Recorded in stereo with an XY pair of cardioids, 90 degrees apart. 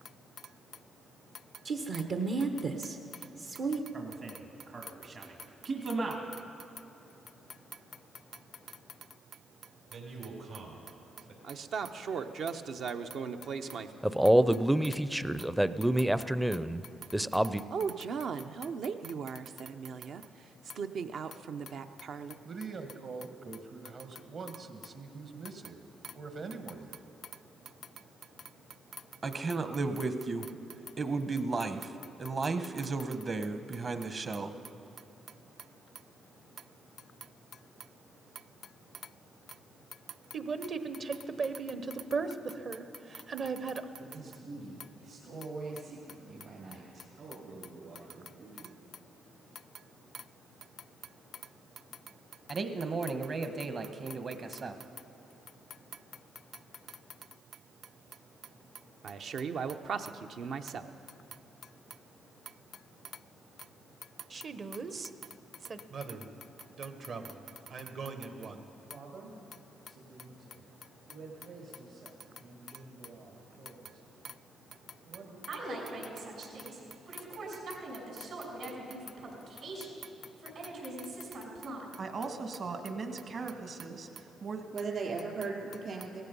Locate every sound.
1.6 s a woman speaking: 60° right, 1.1 m
3.9 s a man speaking: 55° right, 1.9 m
9.9 s a man speaking: 70° right, 4.5 m
11.4 s a man speaking: 65° right, 0.9 m
14.0 s a man speaking: 5° right, 0.5 m
17.7 s a woman speaking: 60° right, 0.7 m
22.4 s a man speaking: 50° right, 1.6 m
29.2 s a man speaking: 35° right, 1.1 m
40.3 s a woman speaking: 45° right, 1.1 m
44.0 s a man speaking: 60° right, 2 m
47.2 s a man speaking: 60° right, 5.5 m
52.5 s a man speaking: 40° right, 1.2 m
59.0 s a man speaking: 60° right, 0.8 m
64.3 s a woman speaking: 40° right, 0.9 m
65.9 s a man speaking: 60° right, 1.7 m
68.9 s a man speaking: 65° right, 2.5 m
75.5 s a woman speaking: 65° right, 6 m
82.0 s a woman speaking: 50° right, 1.8 m
84.7 s a woman speaking: 50° right, 3.5 m